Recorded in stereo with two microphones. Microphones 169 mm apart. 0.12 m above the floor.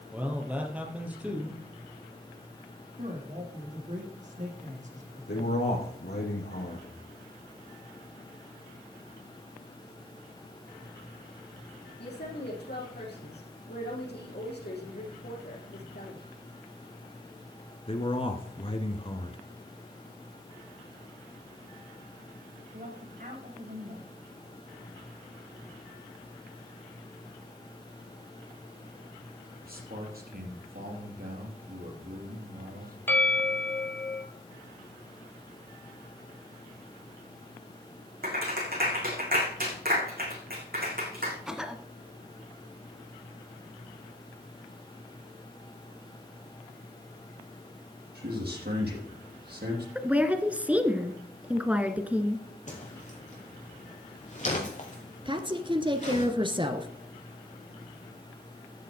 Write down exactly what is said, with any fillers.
Well, that happens too. Sure, that was a great snake dances. They were off, riding hard. The assembly of twelve persons, were it only to eat oysters and drink porter, was done. They were off, riding hard. Looking out of the window. Sparks came falling down through a blue miles. She's a stranger. Sam's... Where have you seen her? Inquired the king. Patsy can take care of herself.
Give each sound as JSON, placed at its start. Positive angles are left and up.
{"t": 0.1, "sound": "a man speaking", "side_deg": -10, "distance_m": 3.5}
{"t": 3.0, "sound": "a man speaking", "side_deg": -45, "distance_m": 6.0}
{"t": 5.3, "sound": "a man speaking", "side_deg": 80, "distance_m": 5.0}
{"t": 12.0, "sound": "a woman speaking", "side_deg": 75, "distance_m": 6.0}
{"t": 17.9, "sound": "a man speaking", "side_deg": 35, "distance_m": 1.3}
{"t": 22.7, "sound": "a woman speaking", "side_deg": -60, "distance_m": 8.0}
{"t": 29.6, "sound": "a man speaking", "side_deg": -65, "distance_m": 4.5}
{"t": 33.1, "sound": "a bell", "side_deg": 10, "distance_m": 2.5}
{"t": 38.2, "sound": "a clap", "side_deg": -65, "distance_m": 7.0}
{"t": 41.5, "sound": "a cough", "side_deg": -5, "distance_m": 1.6}
{"t": 48.1, "sound": "a man speaking", "side_deg": -75, "distance_m": 6.0}
{"t": 50.0, "sound": "a woman speaking", "side_deg": -10, "distance_m": 1.4}
{"t": 52.7, "sound": "a whoosh", "side_deg": 45, "distance_m": 3.5}
{"t": 55.2, "sound": "a woman speaking", "side_deg": -30, "distance_m": 1.7}